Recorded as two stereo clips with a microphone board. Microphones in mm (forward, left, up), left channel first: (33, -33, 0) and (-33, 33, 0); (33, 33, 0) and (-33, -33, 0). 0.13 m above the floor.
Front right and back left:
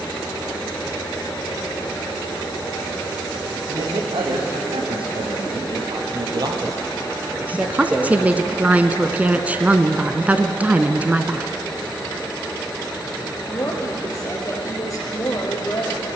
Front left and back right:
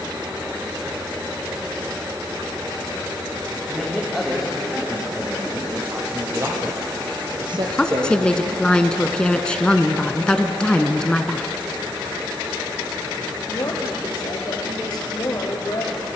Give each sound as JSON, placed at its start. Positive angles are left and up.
{"t": 3.7, "sound": "a man speaking", "azimuth_deg": 130, "distance_m": 6.0}
{"t": 7.5, "sound": "a woman speaking", "azimuth_deg": 105, "distance_m": 1.1}
{"t": 13.5, "sound": "a woman speaking", "azimuth_deg": 10, "distance_m": 4.5}